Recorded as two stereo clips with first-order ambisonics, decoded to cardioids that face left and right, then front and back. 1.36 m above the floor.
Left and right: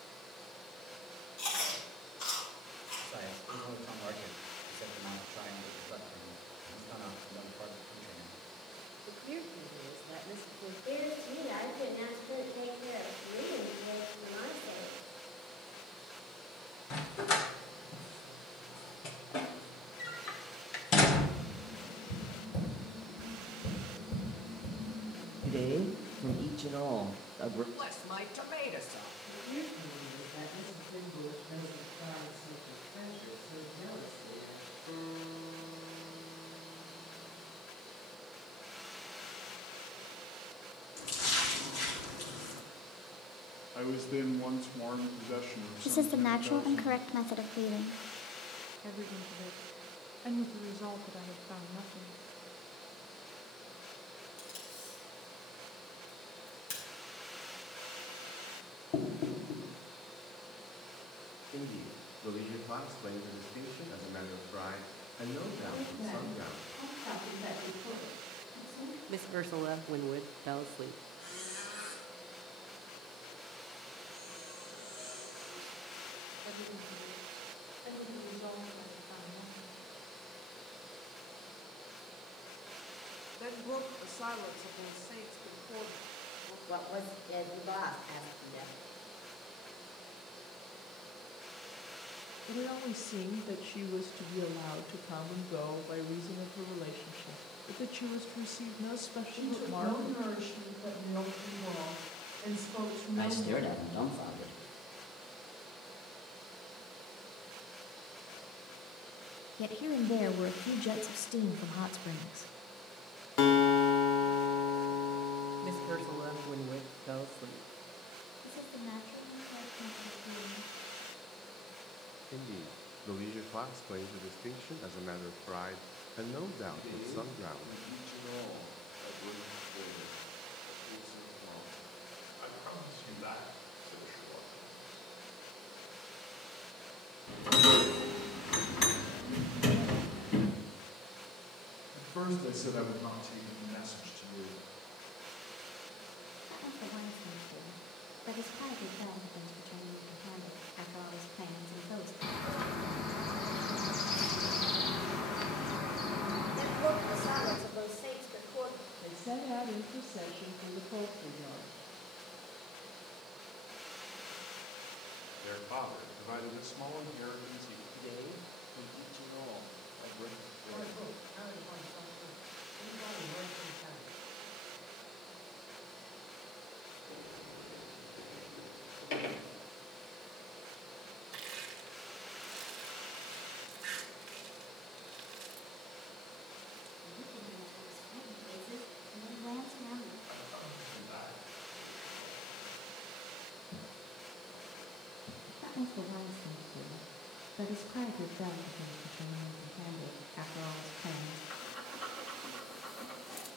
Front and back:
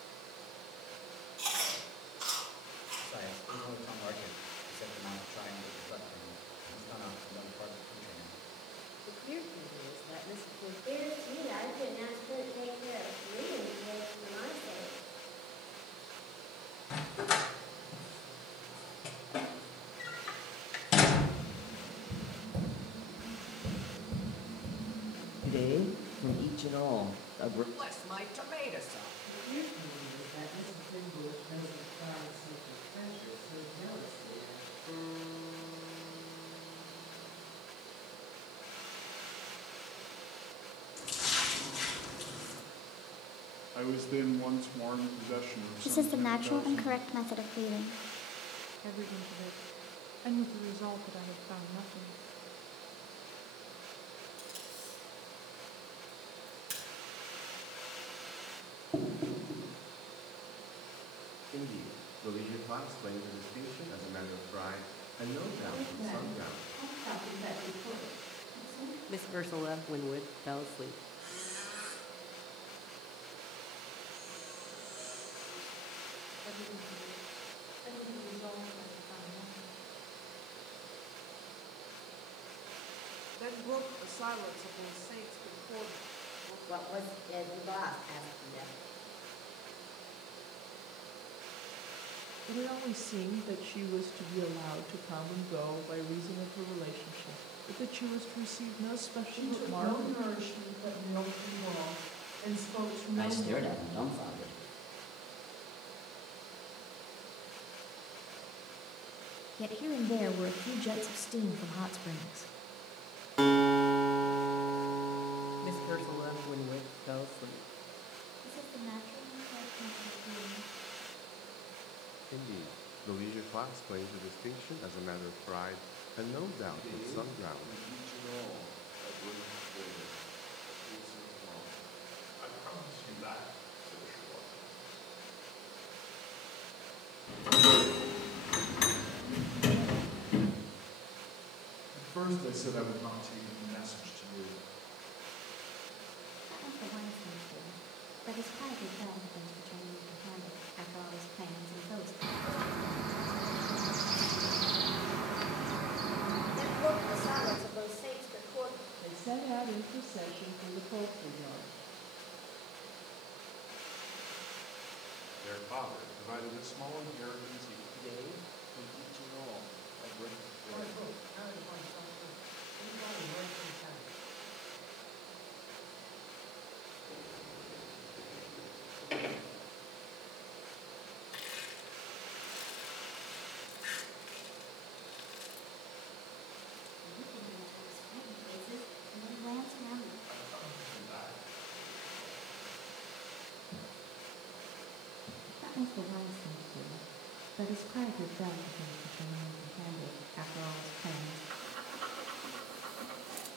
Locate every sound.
1.4 s chewing: 130° left, 6.5 m
3.0 s a man speaking: 25° right, 1.9 m
9.1 s a woman speaking: 30° right, 1.2 m
10.8 s a woman speaking: 95° left, 4.5 m
16.9 s a dog barking: 45° left, 1.9 m
21.4 s tapping: 135° left, 4.5 m
25.4 s a man speaking: 10° right, 0.6 m
27.7 s a man speaking: 90° left, 2 m
29.2 s a woman speaking: 155° left, 9 m
34.9 s a guitar: 115° left, 6.5 m
41.0 s a splash: 55° left, 3.5 m
43.8 s a man speaking: 155° left, 1.8 m
45.9 s a woman speaking: 55° left, 0.7 m
48.8 s a woman speaking: straight behind, 0.9 m
54.4 s tape being pulled: 120° left, 6 m
58.9 s knocking: 95° left, 2 m
61.5 s a man speaking: 135° left, 3 m
65.5 s a woman speaking: 140° left, 8 m
69.1 s a man speaking: 75° right, 0.7 m
71.2 s a squeak: 125° left, 7 m
76.4 s a woman speaking: 65° left, 5 m
83.4 s a woman speaking: 145° left, 1.8 m
86.7 s a woman speaking: 65° left, 3 m
92.5 s a woman speaking: 140° left, 1.0 m
99.3 s a woman speaking: 160° left, 6 m
103.2 s a man speaking: 90° left, 2.5 m
109.6 s a woman speaking: 70° left, 0.7 m
113.4 s a guitar: 95° left, 1.5 m
115.6 s a man speaking: 20° right, 0.9 m
118.4 s a woman speaking: 115° left, 1.4 m
122.3 s a man speaking: 15° left, 0.7 m
126.8 s a man speaking: 110° left, 2 m
132.4 s a man speaking: 65° left, 4 m
137.3 s a bell: 25° left, 2.5 m
141.9 s a man speaking: 115° left, 3 m
146.5 s a woman speaking: 115° left, 2.5 m
152.2 s a bird: 135° left, 1.8 m
156.6 s a woman speaking: 70° left, 4.5 m
159.0 s a woman speaking: 150° left, 1.6 m
165.4 s a man speaking: 75° left, 2.5 m
167.9 s a man speaking: 85° left, 2.0 m
170.7 s a man speaking: 160° left, 4.5 m
177.1 s a sliding door: 80° left, 3.5 m
181.3 s crushing: 40° right, 1.7 m
187.0 s a woman speaking: 175° left, 3 m
190.3 s a man speaking: 120° left, 6.5 m
193.7 s footsteps: 120° left, 2.5 m; by 195.5 s 80° left, 1.6 m
195.6 s a woman speaking: 145° left, 1.3 m
201.5 s breathing: 160° left, 1.5 m